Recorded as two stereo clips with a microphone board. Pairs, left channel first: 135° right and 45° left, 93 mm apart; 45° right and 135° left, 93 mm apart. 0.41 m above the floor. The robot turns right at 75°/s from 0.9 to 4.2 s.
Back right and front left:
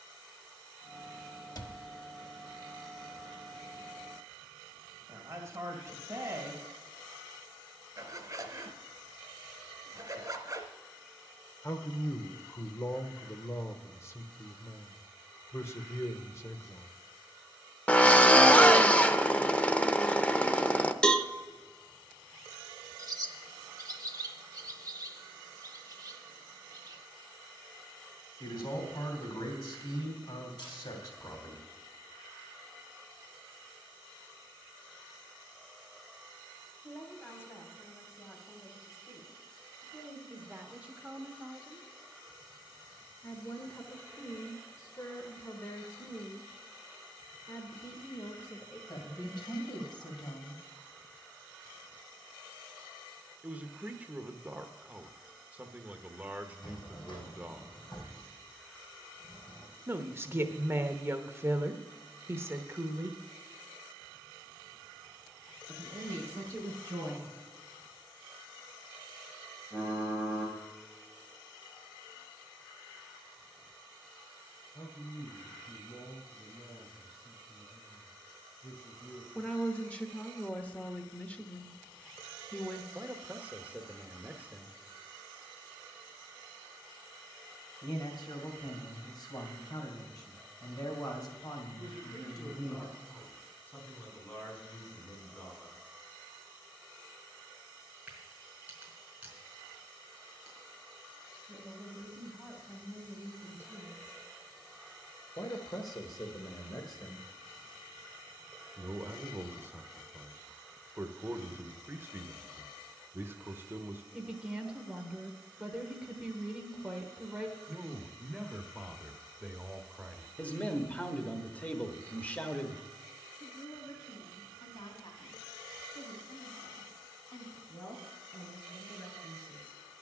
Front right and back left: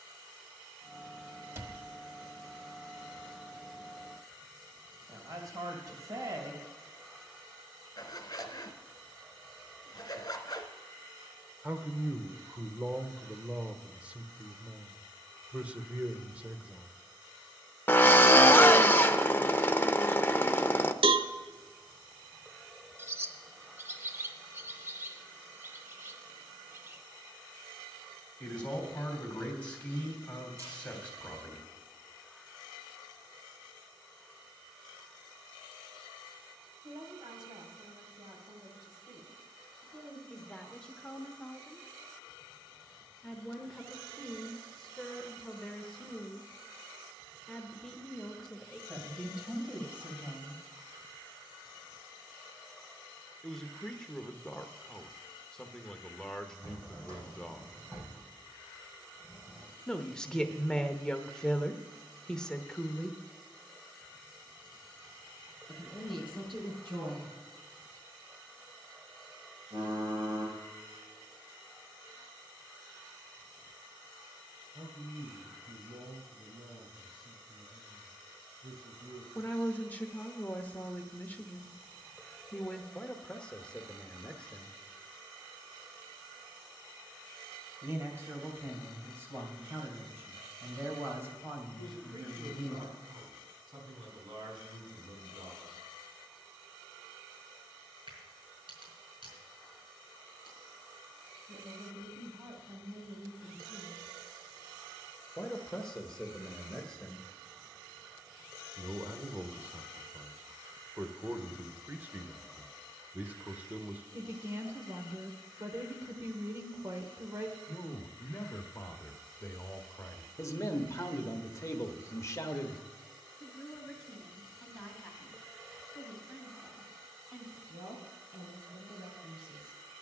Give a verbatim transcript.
Now, that's hard to say. How can you, who long for the love and sympathy of man, persevere in this exile? It is all part of a great scheme of sex property. Let me bounce around so let's see how it correlates with sleep. Is, is that what you call mythology? Add one cup of cream, stir until very smooth. Add the beaten yolks of eight. seventy percent is, Sir John. It was a creature of a dark color, something like a large Newfoundland dog. No use getting mad, young feller, he said coolly. I can only accept it with joy. How can you, who long for the love and sympathy of man, persevere? When I was in Chicago, I saw Lake Michigan. He went quite oppressive, said the man next to him. The inexorable pendulum had swung in counter-motion, and there was upon me. It was a creature of a dark color, something like a large Newfoundland dog. It was a leaping heart from many leaping tears. Quite oppressive, said the man next to him. No animals are sacrificed, for according to the priestly writing, this custom was... He began to wonder whether he could be reading quite the right... No, never, father, they all cried. His men pounded on the tables and shouted, He grew a rich man and died happy. His attorney said, and... Wealth ends when the recluse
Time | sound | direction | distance
1.6 | a cupboard door | 165° right | 1.1 m
5.1 | a woman speaking | 100° left | 2.5 m
8.0 | a zipper | straight ahead | 1.1 m
11.6 | a man speaking | 160° right | 0.9 m
17.9 | a drill | 80° right | 0.5 m
21.0 | a cowbell | 145° left | 0.6 m
23.0 | a bird | 80° left | 0.7 m
28.4 | a man speaking | 120° right | 3 m
30.6 | a camera shutter | 170° right | 5.5 m
36.8 | a woman speaking | 160° left | 3 m
40.3 | a woman speaking | 15° left | 1.2 m
43.2 | a woman speaking | 130° right | 1.1 m
48.9 | a woman speaking | 150° right | 2.5 m
53.4 | a man speaking | 20° left | 0.9 m
56.6 | a drawer | 170° right | 5 m
59.9 | a woman speaking | 30° left | 0.9 m
65.7 | a woman speaking | 150° left | 4.5 m
69.7 | typing on a keyboard | 150° left | 5.5 m
74.7 | a man speaking | 165° left | 4.5 m
79.3 | a woman speaking | 85° right | 1.0 m
83.0 | a man speaking | 10° left | 0.9 m
87.8 | a man speaking | 165° right | 2.5 m
91.8 | a man speaking | 160° left | 4 m
98.1 | a crack | 120° left | 4.5 m
101.5 | a woman speaking | 165° left | 3 m
105.4 | a man speaking | 125° right | 1.1 m
108.8 | a man speaking | 85° left | 0.9 m
114.1 | a woman speaking | 115° left | 1.3 m
117.7 | a man speaking | 30° right | 1.0 m
120.4 | a man speaking | 70° right | 1.0 m
123.4 | a woman speaking | 130° right | 3 m
127.7 | a woman speaking | 155° left | 3.5 m